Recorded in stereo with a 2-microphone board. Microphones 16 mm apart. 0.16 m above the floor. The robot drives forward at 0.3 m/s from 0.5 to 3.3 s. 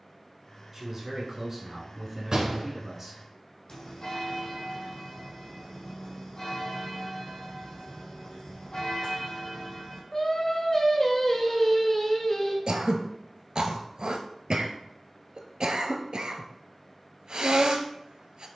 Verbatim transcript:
She was very close now, within a few feet of us.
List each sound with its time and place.
0.7 s a man speaking: 30° right (ahead or behind), 1.4 m; by 3.2 s 25° right (ahead or behind), 1.7 m
2.3 s a door slam: 45° right (ahead or behind), 1.6 m
3.7 s a bell: 60° left (ahead or behind), 2.5 m
10.1 s singing: 40° left (ahead or behind), 1.1 m
12.7 s throat clearing: 75° right (ahead or behind), 0.6 m